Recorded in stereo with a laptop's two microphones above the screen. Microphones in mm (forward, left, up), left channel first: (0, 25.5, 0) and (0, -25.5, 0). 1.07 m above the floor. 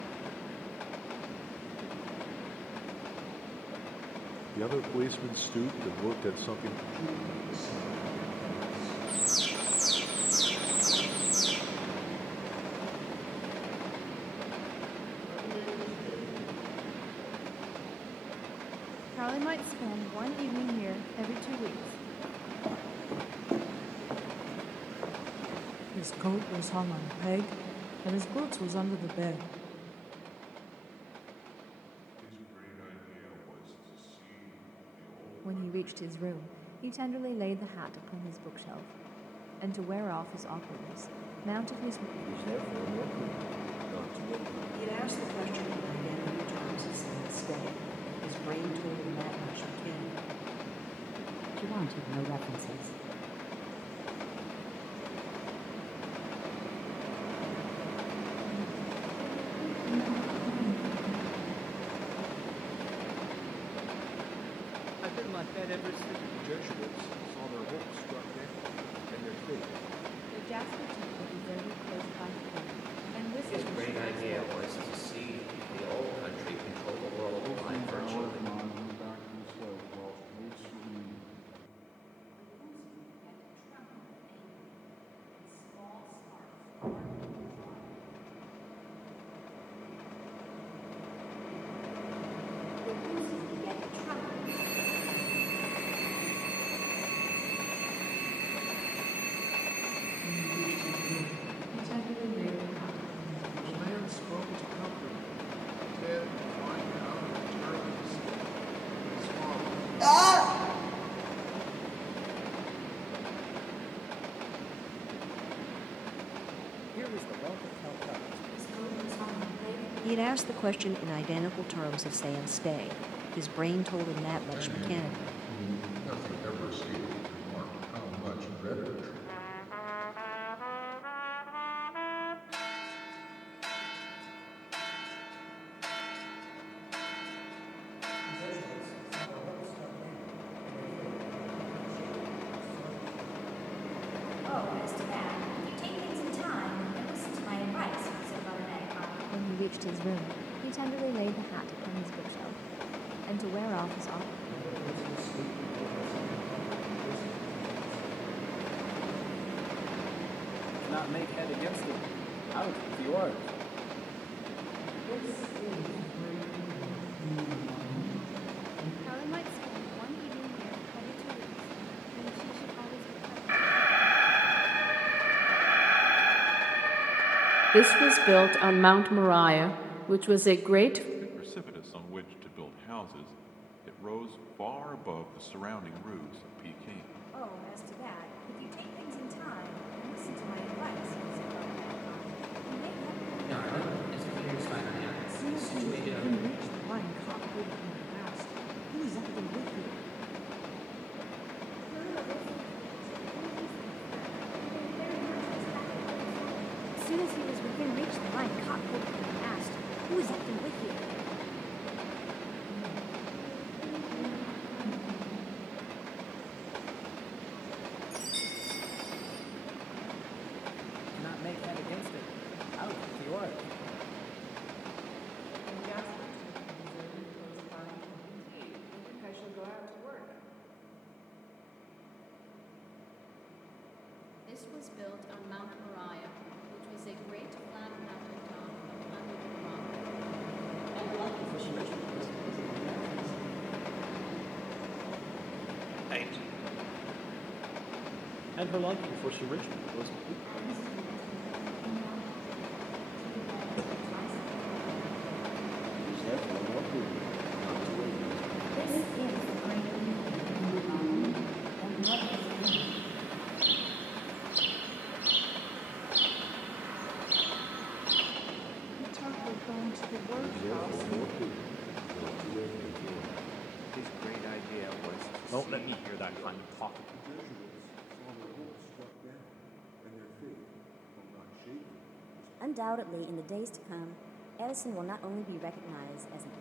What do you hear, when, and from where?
4.5 s a man speaking: 35° left (ahead or behind), 0.5 m
6.9 s a man speaking: 10° right (ahead or behind), 10 m
9.1 s an alarm: centre (ahead or behind), 1.2 m
15.3 s a man speaking: 30° right (ahead or behind), 6 m
19.2 s a woman speaking: 25° right (ahead or behind), 0.6 m
22.2 s footsteps: 40° right (ahead or behind), 2 m; by 25.6 s 65° right (ahead or behind), 2.5 m
25.9 s a woman speaking: 60° right (ahead or behind), 0.9 m
32.2 s a man speaking: 10° right (ahead or behind), 3.5 m
35.4 s a woman speaking: 65° right (ahead or behind), 0.6 m
42.2 s a man speaking: 45° right (ahead or behind), 1.3 m
44.7 s a woman speaking: 35° left (ahead or behind), 3.5 m
51.6 s a woman speaking: 25° left (ahead or behind), 0.6 m
58.4 s a woman speaking: 35° right (ahead or behind), 6.5 m
65.0 s a man speaking: 30° right (ahead or behind), 0.5 m
66.3 s a man speaking: 25° right (ahead or behind), 1.4 m
70.3 s a woman speaking: 10° right (ahead or behind), 0.9 m
73.5 s a man speaking: 5° right (ahead or behind), 3.5 m
77.4 s a man speaking: 35° right (ahead or behind), 1.2 m
82.4 s a woman speaking: 30° left (ahead or behind), 7 m
86.8 s an explosion: 55° right (ahead or behind), 1.0 m
92.8 s a woman speaking: 30° right (ahead or behind), 3.5 m
94.5 s a phone ringing: 25° right (ahead or behind), 7 m
100.2 s a woman speaking: 5° left (ahead or behind), 7.5 m
103.5 s a man speaking: 20° right (ahead or behind), 2.0 m
110.0 s a scream: 10° right (ahead or behind), 1.2 m
117.0 s a man speaking: 45° right (ahead or behind), 0.7 m
118.5 s a woman speaking: 60° right (ahead or behind), 3.5 m
120.0 s a woman speaking: 20° right (ahead or behind), 0.5 m
124.3 s a man speaking: 10° left (ahead or behind), 6 m
129.2 s a trumpet: 45° left (ahead or behind), 0.6 m
132.5 s a bell: centre (ahead or behind), 0.5 m
138.3 s a man speaking: 80° right, 6 m
144.5 s a woman speaking: 5° left (ahead or behind), 7 m
149.3 s a woman speaking: 65° left (ahead or behind), 0.6 m
154.5 s a man speaking: 40° right (ahead or behind), 8.5 m
160.7 s a man speaking: 50° left (ahead or behind), 1.5 m
164.8 s a woman speaking: 25° left (ahead or behind), 4 m
169.0 s a woman speaking: 20° right (ahead or behind), 0.7 m
173.5 s an alarm: 55° right (ahead or behind), 4 m
177.7 s a woman speaking: 40° right (ahead or behind), 0.9 m
181.2 s a man speaking: 25° left (ahead or behind), 0.8 m
187.3 s a woman speaking: 55° left (ahead or behind), 1.8 m
193.5 s a man speaking: 5° right (ahead or behind), 5.5 m
195.3 s a woman speaking: centre (ahead or behind), 0.8 m
201.9 s a woman speaking: 35° left (ahead or behind), 3.5 m
207.0 s a woman speaking: 15° left (ahead or behind), 0.6 m
212.6 s a woman speaking: 85° right, 8 m
218.1 s a chime: 10° left (ahead or behind), 5 m
221.0 s a man speaking: 45° left (ahead or behind), 1.0 m
225.7 s a woman speaking: 45° left (ahead or behind), 4.5 m
228.3 s a woman speaking: 45° right (ahead or behind), 4 m
234.5 s a woman speaking: 5° right (ahead or behind), 2 m
240.9 s a man speaking: 15° left (ahead or behind), 6.5 m
246.1 s a man speaking: 5° left (ahead or behind), 1.2 m
248.6 s a man speaking: 35° right (ahead or behind), 1.0 m
250.4 s a woman speaking: 60° right (ahead or behind), 10 m
253.8 s a thud: 60° right (ahead or behind), 1.9 m
256.0 s a man speaking: 25° right (ahead or behind), 2 m
258.5 s a woman speaking: 30° left (ahead or behind), 6 m
262.0 s a bird: 40° right (ahead or behind), 1.8 m
269.0 s a woman speaking: 20° right (ahead or behind), 1.5 m
270.3 s a man speaking: 55° left (ahead or behind), 2 m
273.9 s a man speaking: 65° left (ahead or behind), 1.1 m
275.5 s a man speaking: 75° left (ahead or behind), 0.5 m
277.1 s a man speaking: 65° right (ahead or behind), 1.5 m
282.6 s a woman speaking: 55° right (ahead or behind), 0.6 m